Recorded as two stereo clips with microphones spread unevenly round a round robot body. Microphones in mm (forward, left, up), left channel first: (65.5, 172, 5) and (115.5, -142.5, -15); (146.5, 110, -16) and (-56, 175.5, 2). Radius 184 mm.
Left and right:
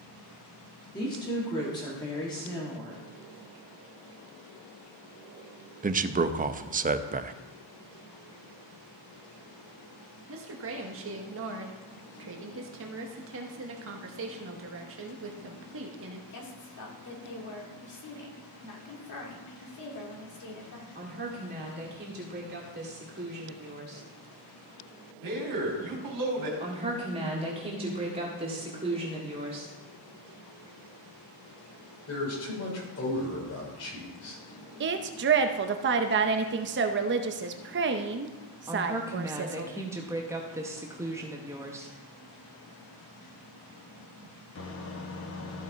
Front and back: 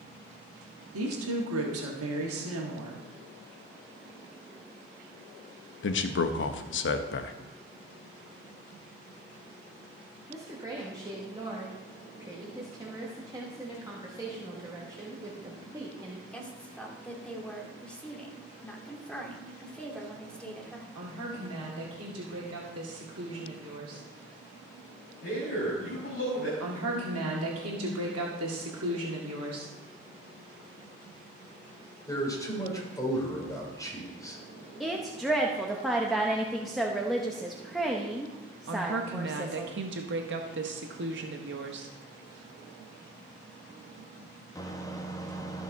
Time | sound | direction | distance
0.9 | a woman speaking | straight behind | 1.7 m
5.8 | a man speaking | 20° right | 0.6 m
10.3 | a woman speaking | 120° right | 1.1 m
16.3 | a woman speaking | 65° left | 2.5 m
20.9 | a woman speaking | 145° right | 1.8 m
25.2 | a man speaking | 70° right | 3 m
26.6 | a woman speaking | 155° right | 1.6 m
32.1 | a man speaking | 55° left | 4 m
34.8 | a woman speaking | 100° right | 0.6 m
38.7 | a woman speaking | 160° right | 0.8 m
44.5 | a microwave | 55° left | 1.3 m